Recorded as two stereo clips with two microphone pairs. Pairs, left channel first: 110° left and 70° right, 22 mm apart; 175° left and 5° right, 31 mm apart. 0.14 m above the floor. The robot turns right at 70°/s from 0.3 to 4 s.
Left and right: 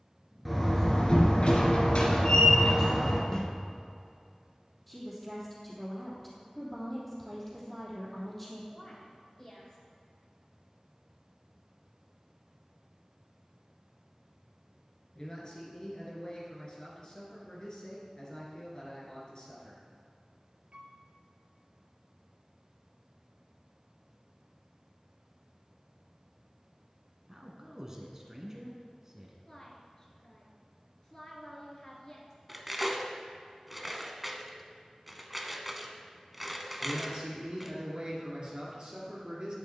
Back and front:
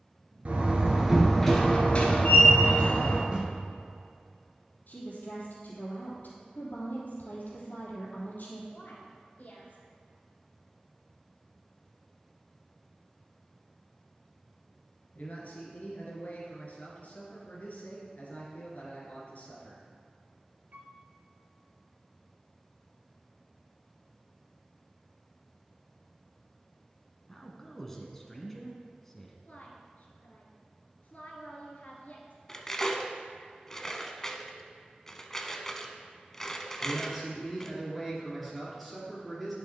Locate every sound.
0.5 s a door slam: 20° left, 1.7 m; by 3.2 s 145° right, 1.7 m
3.3 s a snare drum: 50° left, 1.2 m; by 3.5 s 60° left, 1.2 m
4.9 s a woman speaking: 160° right, 3.5 m
8.7 s a woman speaking: 170° left, 3 m
15.2 s a man speaking: 160° left, 2.5 m
20.7 s a piano: 35° right, 1.2 m
27.3 s a man speaking: 115° right, 1.2 m
29.4 s a woman speaking: 165° left, 2 m
32.5 s cutlery clinking: 150° right, 0.7 m
36.8 s a man speaking: 100° right, 2.5 m